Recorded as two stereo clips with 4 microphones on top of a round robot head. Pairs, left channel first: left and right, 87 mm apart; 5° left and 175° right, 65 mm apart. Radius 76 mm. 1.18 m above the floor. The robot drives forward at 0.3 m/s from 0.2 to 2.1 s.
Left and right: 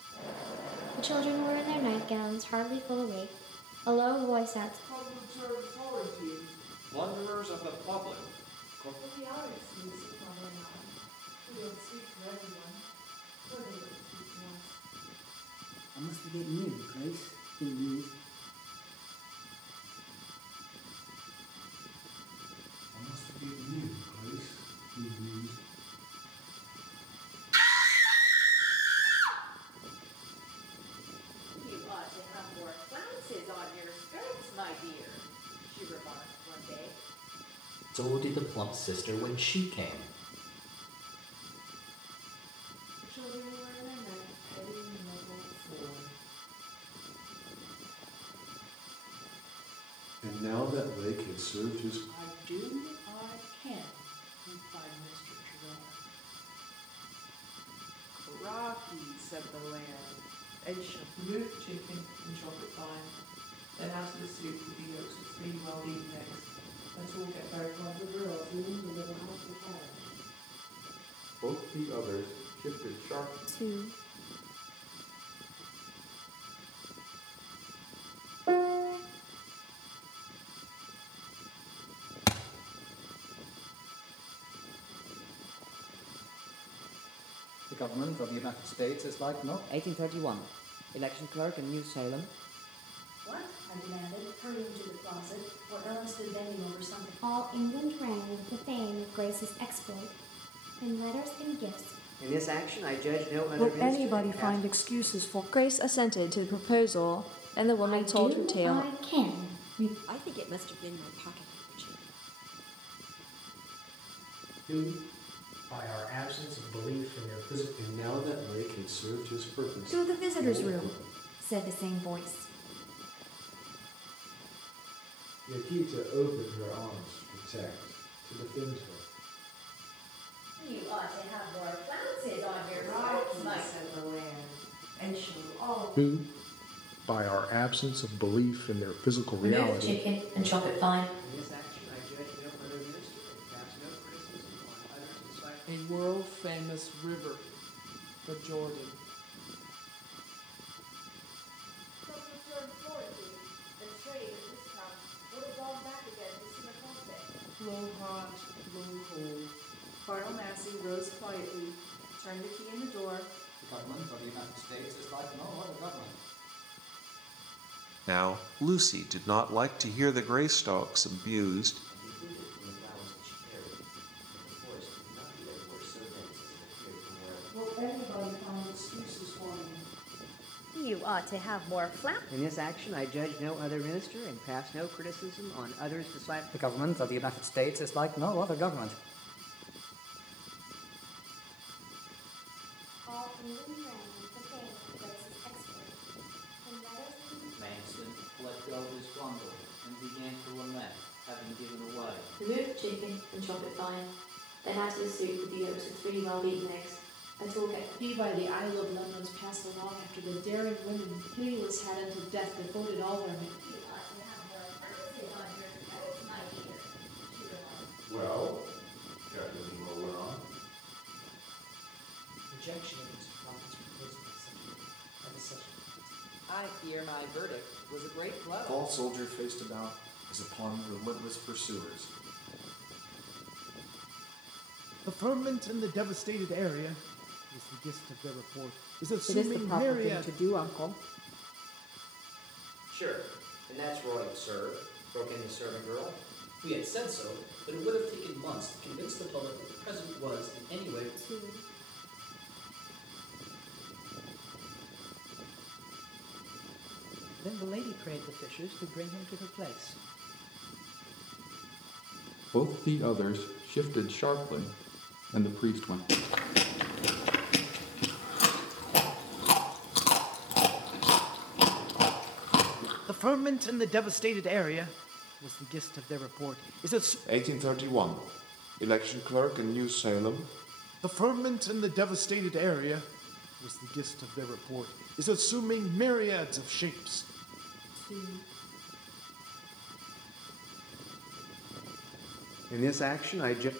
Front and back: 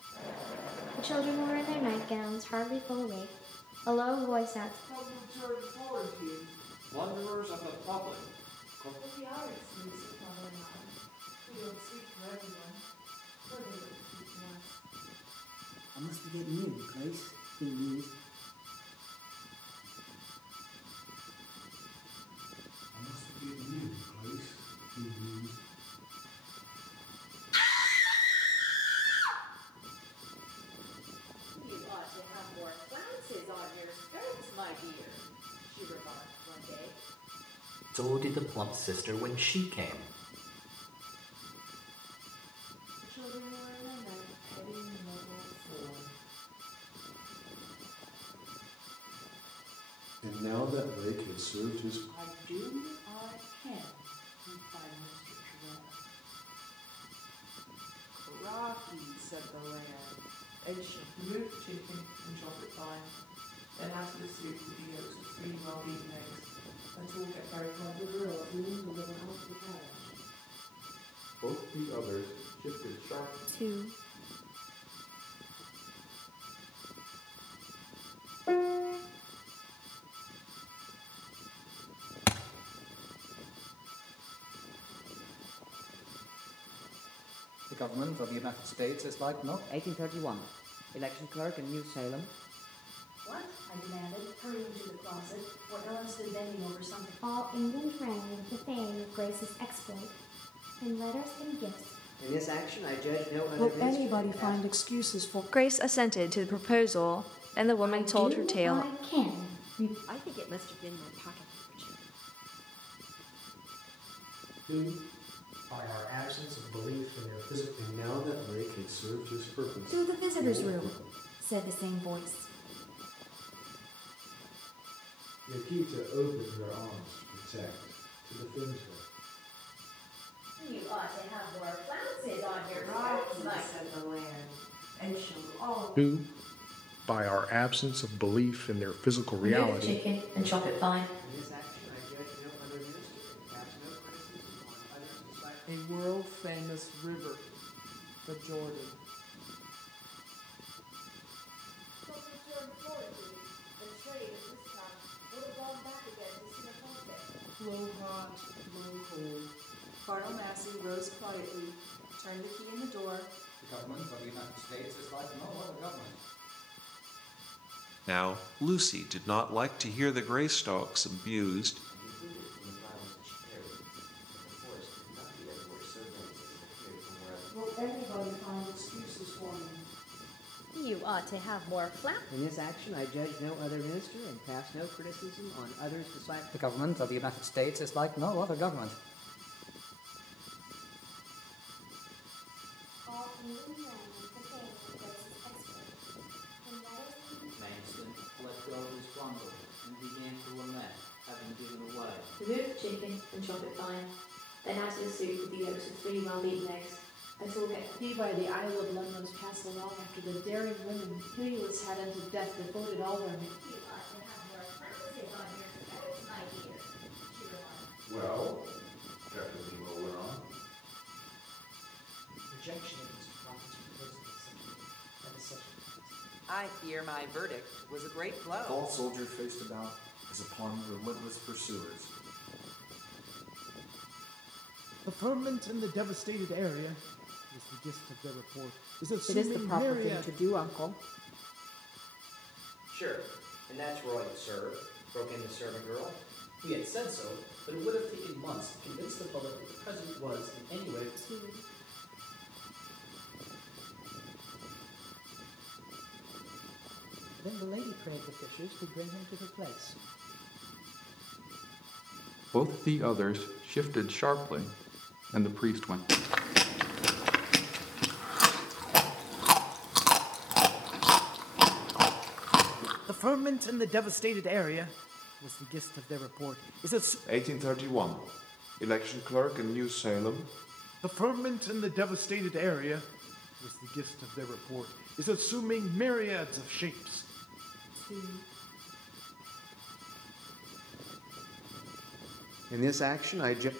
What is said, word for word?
The children were in their nightgowns, hardly full awake. A low voice asked, "How to observe quarantine? Wanderers of the public." But the others use it on their mind. We don't speak for everyone. What do they speak for us? I must be getting near the place. Being used. I must be getting near the place. Being used. You ought to have more flounces on your skirts, my dear, she remarked one day. So did the plump sister when she came. The children were in their night heavy noble form. And now that Lake had served his... I do what I can, replied Mister Trevor. Rocky, said the lamb. They shall remove the chicken and chop it fine. Then out of the soup with the yolks of three well-beaten eggs. Let's all get very hard. The girls leaving the little house of carriage. Both the others shifted sharply. Two. The government of the United States is like no. eighteen thirty-one. Election clerk in New Salem. What? I demanded, hurrying to the closet, where Ellen stood bending over something. All England rang with the fame of Grace's exploit, in letters and gifts. In this action, I judge no other. Will anybody find excuses for... Grace assented to the proposal, and the woman I told her tale. I can. I think it must have been my pocket handkerchief. Who, by our absence of belief in their physical... And now that Lake had served his purpose... To the visitor's room, said the same voice. Nikita opened her arms to protect, to defend her. You ought to have more flounces on your skirts, my said the land, and show all. Who, by our absence of belief in their physical reality, remove the chicken and chop it fine. In this action, I judge no other minister and cast no criticism on others despite a world famous river, the Jordan. Blow hot, blow cold. Cardinal Massey rose quietly, turned the key in the door. The government of the United States is like no other government. Now, Lucy did not like to hear the Greystocks abused. Will anybody find excuses for me? You ought to have more flap. In this action, I judge no other minister and pass no criticism on others' disciples. The government of the United States is like no other government. All England ran with the fame of Grace's exploit. In letters and... Manson let go of his bundle and began to lament, having given away. Remove the chicken and chop it fine. Then add to the soup with the yolks of three well-beaten eggs. He by the Isle of Lemnos passed along after the daring women Helios had unto death devoted all their men. You ought to have more flounces on your skirts, my dear, she remarked. Well, Captain Nemo went on. Rejection of Mister Prophet's proposal is such a I fear my verdict was a great blow. The false soldier faced about as upon relentless pursuers. The ferment in the devastated area is the gist of their report. Is it is the proper myriad... thing to do, Uncle? Sure, and that's right, sir, broke in the servant girl. We had said so, but it would have taken months to convince the public that the president was, in any way... Then the lady prayed the fishers to bring him to the place. Both the others shifted sharply, and the priest went. The ferment in the devastated area was the gist of their report. Is it... eighteen thirty-one. Election clerk in New Salem. The ferment in the devastated area was the gist of their report. Is assuming myriads of shapes. In this action, I...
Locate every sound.
1.0 s a woman speaking: 70° right, 1.6 m; by 4.8 s 85° right, 1.6 m
4.9 s a woman speaking: 100° right, 9 m
6.9 s a man speaking: 115° right, 3 m
9.0 s a woman speaking: 65° right, 6 m
15.9 s a man speaking: 150° left, 1.9 m
22.9 s a man speaking: 55° right, 4 m
27.5 s a scream: 40° right, 2.5 m
31.6 s a woman speaking: 155° right, 4 m
37.9 s a man speaking: 130° left, 1.8 m
43.0 s a woman speaking: 140° right, 3 m
44.4 s a woman speaking: 65° right, 7.5 m
50.2 s a man speaking: 155° right, 2.5 m
52.1 s a woman speaking: 115° right, 3 m
58.1 s a woman speaking: straight behind, 2 m
61.2 s a woman speaking: 100° right, 6 m
67.8 s a woman speaking: 100° right, 9.5 m
71.4 s a man speaking: 40° right, 2.5 m
73.5 s a woman speaking: 130° left, 0.7 m
78.5 s a piano: 65° right, 0.6 m
82.3 s a thud: 50° left, 0.7 m
87.7 s a man speaking: 145° left, 1.7 m
89.7 s a man speaking: 95° right, 0.6 m
93.2 s a woman speaking: 70° right, 5 m
97.2 s a woman speaking: 95° right, 1.5 m
102.2 s a man speaking: 30° right, 2 m
103.6 s a woman speaking: 20° left, 1.1 m
105.5 s a woman speaking: 80° left, 0.8 m
107.8 s a woman speaking: 65° right, 2.5 m
110.1 s a woman speaking: 95° right, 1.3 m
114.7 s a man speaking: 165° left, 3.5 m
117.8 s a man speaking: 115° right, 3 m
119.9 s a woman speaking: 175° right, 1.2 m
125.5 s a man speaking: 125° right, 3.5 m
130.6 s a woman speaking: 110° right, 6.5 m
132.6 s a woman speaking: 115° right, 7 m
136.0 s a man speaking: 85° left, 0.7 m
139.4 s a woman speaking: 100° right, 7.5 m
141.2 s a man speaking: 125° right, 4 m
145.7 s a woman speaking: 130° right, 1.3 m
152.1 s a woman speaking: 150° right, 3.5 m
157.6 s a woman speaking: straight behind, 2.5 m
160.1 s a woman speaking: 160° left, 2.5 m
163.6 s a man speaking: 50° right, 3.5 m
168.1 s a man speaking: 90° right, 0.7 m
171.9 s a man speaking: 75° right, 5 m
177.5 s a woman speaking: 85° right, 8.5 m
180.8 s a woman speaking: 25° left, 0.8 m
182.3 s a man speaking: 5° right, 0.7 m
186.5 s a man speaking: 30° left, 1.1 m
193.1 s a woman speaking: 175° left, 4 m
197.6 s a man speaking: 145° right, 4 m
202.4 s a woman speaking: 65° right, 4 m
208.0 s a woman speaking: 105° right, 2.5 m
213.6 s a woman speaking: 70° right, 9 m
218.1 s a man speaking: 100° right, 7.5 m
222.5 s a man speaking: 85° right, 5 m
226.5 s a woman speaking: 90° left, 1.7 m
228.7 s a man speaking: 125° right, 2 m
235.1 s a man speaking: 145° right, 0.5 m
239.3 s a woman speaking: 55° left, 0.8 m
242.9 s a man speaking: 55° right, 3.5 m
246.6 s a man speaking: 115° right, 4 m
251.2 s a woman speaking: 160° right, 3 m
257.4 s a man speaking: 175° right, 1.3 m
262.5 s a man speaking: 105° left, 1.0 m
266.1 s chewing: 100° left, 1.0 m
273.1 s a man speaking: 160° right, 0.5 m
277.3 s a man speaking: 80° right, 1.2 m
281.0 s a man speaking: 110° right, 0.8 m
287.9 s a woman speaking: 125° left, 1.9 m
292.7 s a man speaking: 150° left, 1.0 m